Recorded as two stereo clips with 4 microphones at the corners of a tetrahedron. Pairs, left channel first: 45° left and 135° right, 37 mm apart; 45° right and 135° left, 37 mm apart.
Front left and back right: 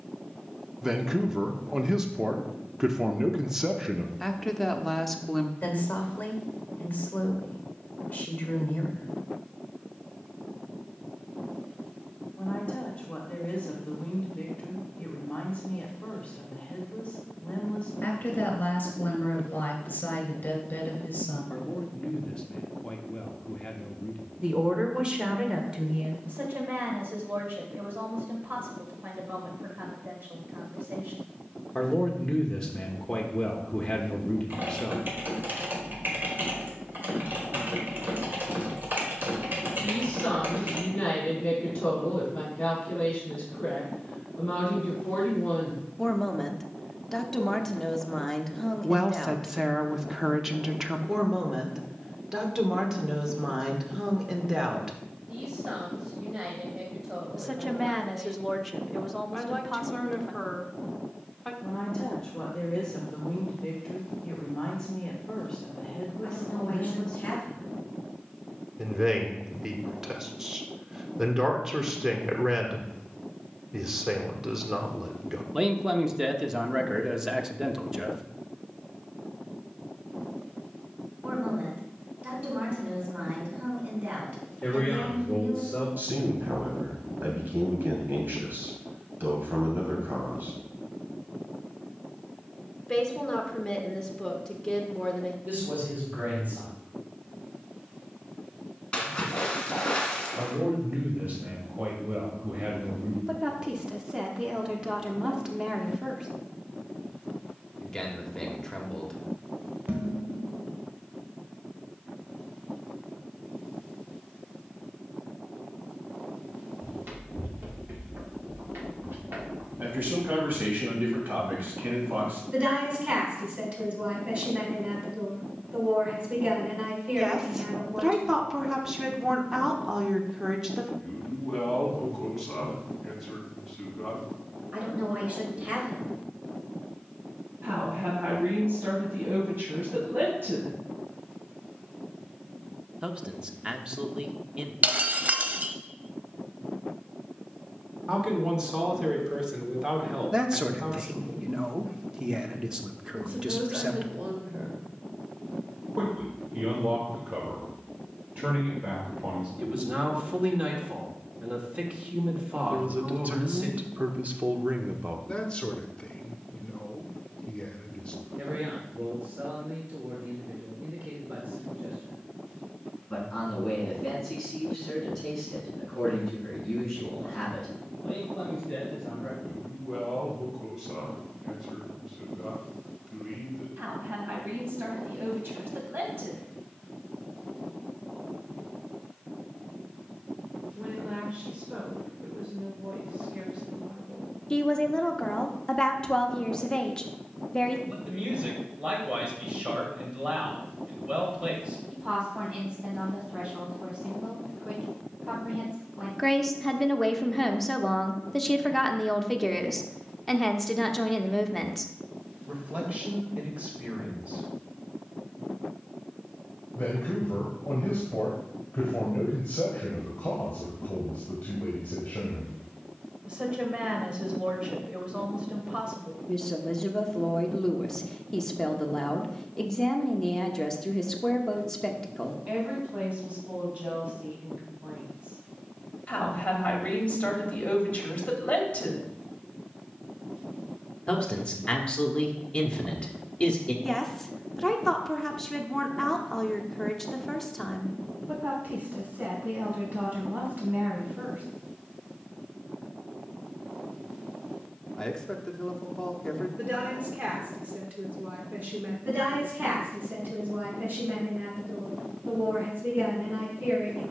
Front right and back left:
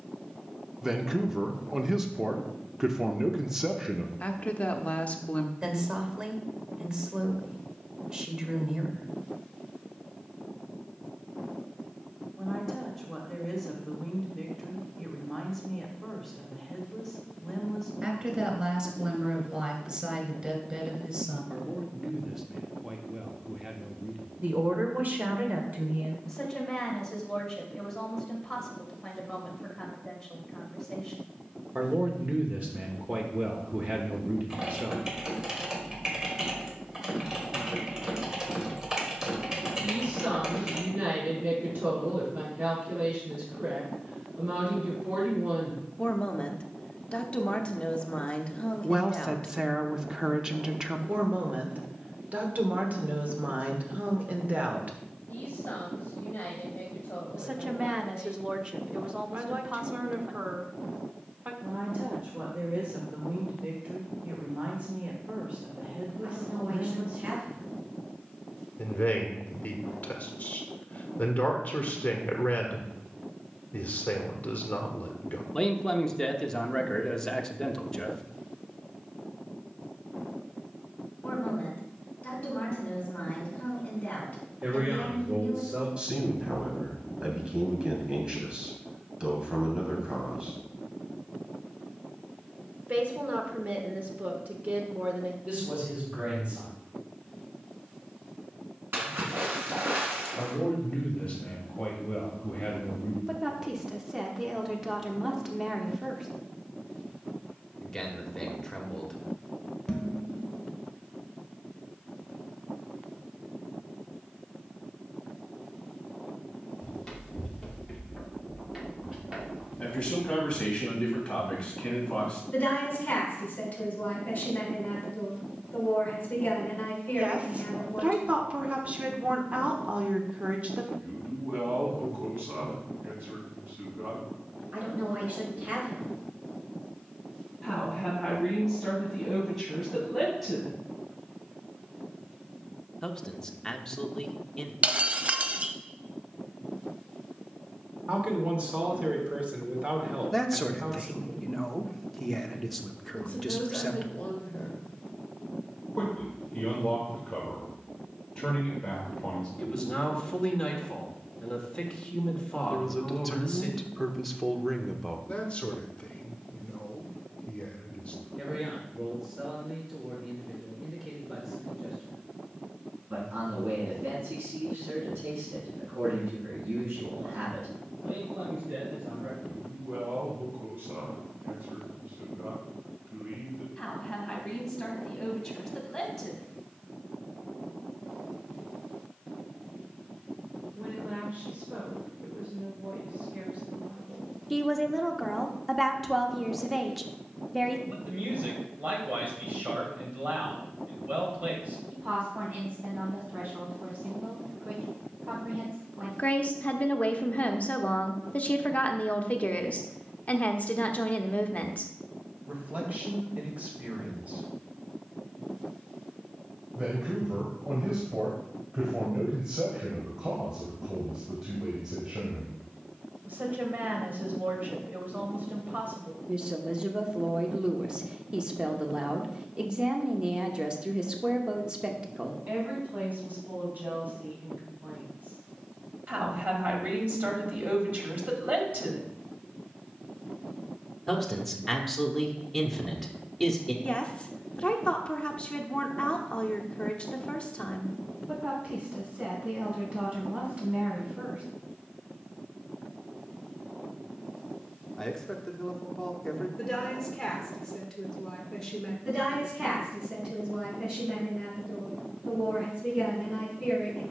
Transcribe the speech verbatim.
Vancouver, on his part, could form no conception of... After that last glimpse... Then softly and slowly, she drew nearer. When I touch what there is of the winged victor, it reminds me at first of the headless, limbless... After that last glimmer of life beside the deathbed of his son. Our Lord knew this man quite well, who had no reason. The order was shouted up to him. Such a man as his lordship, it was almost impossible to find a moment for confidential conversation. Our Lord knew this man quite well, who had no root in himself. These sums, united, make a total, if my calculation is correct, amounting to forty-one. For a moment, Doctor Martineau's mind hung Well, in doubt. Said Sarah with courage and determination. For a moment, Doctor Martineau's mind hung in doubt. These sums, united, make a total. Such a man as his lordship, it was almost I'd impossible like to learn of her. When I touch what there is of the winged victor, it reminds me at first of the headless salvation's heaven. In vain, the bee protests, then darts her sting at random. The assailant does not let go. Lane Fleming's death is on record as accidental, Jeff. For a moment, Doctor Martineau's mind hung in doubt. Ariana rolled up. Soon, however, I became again anxious, though from another cause. Base will not permit in this book to give more than a... This was his grandson. Our Lord knew this man quite well, who had no root. But Baptista said the elder daughter must marry first. Again the thing trembled. After some conversation on different topics, Ken and Fox... The die is cast, he said to his wife as she met him at the door. The war has begun, and I fear yes, we can have it. But I thought perhaps you had worn out all your courage. The... Well, Okosa, answered Suga. I don't know why you shouldn't have him. How have Irene started the overtures that led to them? Substance absolutely in... How can one solitary person without help... That sort of thing, you know, he added, his lip curling just perceptible. Quickly, he unlocked the cover, turning it back upon his... It was now fully nightfall, and a thick humid fog... There was a determined, purposeful ring about that sort of thing, you know, he added, his... Ariana rolled sullenly toward the individual indicated by the simple gesture. But on the way, the fancy seized her to taste it, according to her usual habit. Lane Fleming's death is on record. Well, Hokosa, answered Suga, believed that... How have Irene started the overtures that led to it? When at last she spoke, there was no voice, scarcely audible. She was a little girl, about twelve years of age. Very... Let the music likewise be sharp and loud, and well placed. She paused for an instant on the threshold for a single, quick, comprehensive glance. Grace had been away from home so long that she had forgotten the old figures, and hence did not join in the movement. Reflection and experience. Vancouver, on his part, could form no conception of the cause of the coldness the two ladies had shown him. Such a man as his lordship, it was almost impossible. Miss Elizabeth Lloyd Lewis, he spelled aloud, examining the address through his square-bowed spectacle. Every place was full of jealousy and complaints. How have Irene started the overtures that led to them? Substance absolutely infinite is in... Yes, but I thought perhaps you had worn out all your courage the first time. But Baptista said the elder daughter must marry first. I expected to look all every... The die is cast, he said to his wife as she met... The die is cast, he said to his wife as she met him at the door. The war has begun, and I fear it...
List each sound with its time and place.
0.8 s a man speaking: 175° left, 0.6 m
4.2 s a woman speaking: 40° right, 0.8 m
5.6 s a woman speaking: 80° left, 1.8 m
12.4 s a woman speaking: 45° left, 1.4 m
18.0 s a woman speaking: 70° left, 2.5 m
21.5 s a man speaking: 70° left, 0.9 m
24.4 s a woman speaking: 165° left, 1.3 m
26.2 s a woman speaking: 125° right, 2 m
31.8 s a man speaking: 110° left, 1.0 m
34.5 s typing on a keyboard: 155° right, 1.6 m
39.8 s a woman speaking: 110° left, 4.5 m
46.0 s a woman speaking: 25° right, 0.8 m
48.8 s a woman speaking: 165° left, 0.7 m
51.1 s a woman speaking: 155° left, 1.3 m
55.3 s a woman speaking: 80° right, 2.5 m
57.3 s a woman speaking: 140° left, 0.8 m
59.3 s a woman speaking: 130° left, 1.0 m
61.6 s a woman speaking: 110° left, 1.3 m
66.2 s a woman speaking: 90° left, 3.5 m
68.8 s a man speaking: 65° right, 1.3 m
75.5 s a man speaking: 85° right, 0.7 m
81.2 s a woman speaking: 100° right, 4 m
84.6 s a man speaking: 115° left, 2 m
86.0 s a man speaking: 160° right, 2.5 m
92.9 s a woman speaking: 120° left, 1.0 m
95.5 s a man speaking: 170° right, 4 m
98.9 s a splash: 110° left, 2 m
100.4 s a man speaking: 100° right, 1.9 m
103.3 s a woman speaking: 170° right, 1.1 m
107.8 s a man speaking: straight ahead, 1.3 m
109.9 s dishes clattering: 115° right, 1.2 m
116.8 s running footsteps: 120° right, 5 m; by 120.7 s 170° left, 2.5 m
119.8 s a man speaking: 110° right, 2.5 m
122.5 s a woman speaking: 90° right, 4 m
127.2 s a woman speaking: 155° left, 0.9 m
131.0 s a man speaking: 135° left, 3 m
134.7 s a woman speaking: 170° left, 2.5 m
137.6 s a woman speaking: 135° right, 3 m
143.0 s a man speaking: 100° right, 0.7 m
144.8 s breaking glass: 175° right, 0.5 m
148.1 s a man speaking: 165° left, 1.7 m
150.3 s a man speaking: 130° right, 0.7 m
153.2 s a woman speaking: 95° right, 1.8 m
156.0 s a man speaking: 110° right, 1.7 m
159.6 s a man speaking: 100° right, 1.5 m
162.7 s a man speaking: 135° right, 0.8 m
165.3 s a man speaking: 5° right, 0.9 m
168.4 s a man speaking: 145° right, 1.3 m
173.1 s a man speaking: 120° left, 4.5 m
178.0 s a man speaking: 120° left, 3 m
179.4 s a man speaking: 150° left, 2 m
183.8 s a woman speaking: 125° right, 2.5 m
190.8 s a woman speaking: 170° left, 1.9 m
194.5 s a woman speaking: 55° left, 0.8 m
197.9 s a man speaking: 165° left, 2.5 m
201.9 s a woman speaking: 165° left, 3.5 m
206.2 s a woman speaking: 40° right, 0.8 m
212.5 s a man speaking: 175° left, 2.5 m
216.8 s a man speaking: 80° left, 2.0 m
223.2 s a woman speaking: 165° left, 1.9 m
226.3 s a woman speaking: 110° left, 0.9 m
232.5 s a woman speaking: 170° left, 4 m
236.1 s a woman speaking: 95° left, 2 m
241.1 s a man speaking: 40° left, 1.2 m
243.8 s a woman speaking: 25° right, 1.0 m
248.3 s a woman speaking: 175° right, 3.5 m
255.0 s a man speaking: 5° left, 0.9 m
256.6 s a woman speaking: 120° right, 1.4 m
259.1 s a woman speaking: 160° right, 4 m